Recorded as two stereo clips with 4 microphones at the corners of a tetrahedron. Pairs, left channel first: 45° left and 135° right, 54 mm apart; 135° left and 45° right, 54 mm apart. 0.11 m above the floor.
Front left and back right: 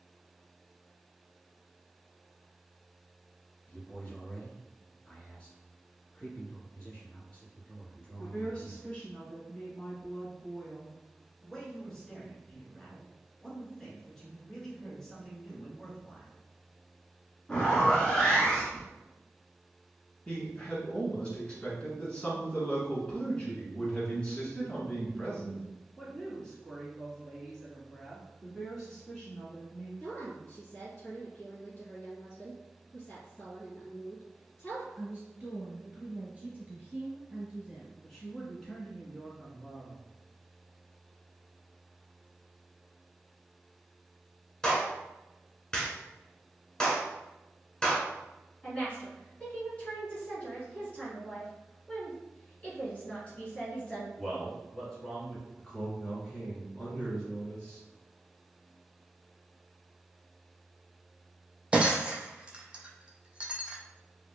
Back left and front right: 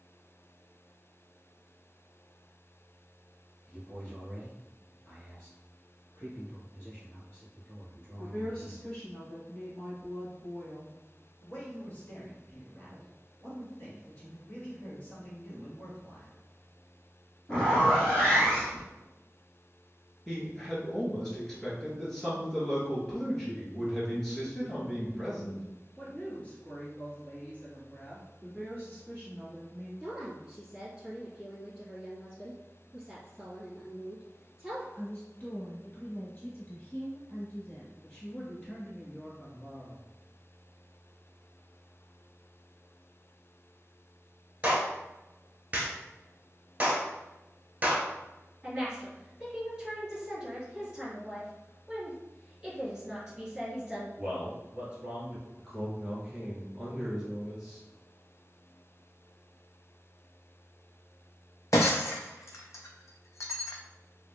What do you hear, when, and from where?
3.7 s a man speaking: 90° left, 1.9 m
8.2 s a woman speaking: 75° left, 1.8 m
11.4 s a man speaking: 125° left, 1.4 m
17.5 s a zipper: 90° left, 1.4 m
20.3 s a man speaking: 65° left, 1.1 m
26.0 s a woman speaking: 115° left, 1.3 m
28.4 s a woman speaking: 120° left, 1.6 m
30.0 s a woman speaking: 45° left, 1.9 m
34.9 s a woman speaking: straight behind, 1.6 m
38.0 s a man speaking: 120° left, 1.1 m
44.6 s a clap: 15° right, 1.0 m
48.6 s a woman speaking: 25° left, 1.8 m
54.2 s a man speaking: 15° right, 1.3 m
55.6 s a man speaking: 40° left, 1.2 m
61.7 s breaking glass: 155° left, 0.5 m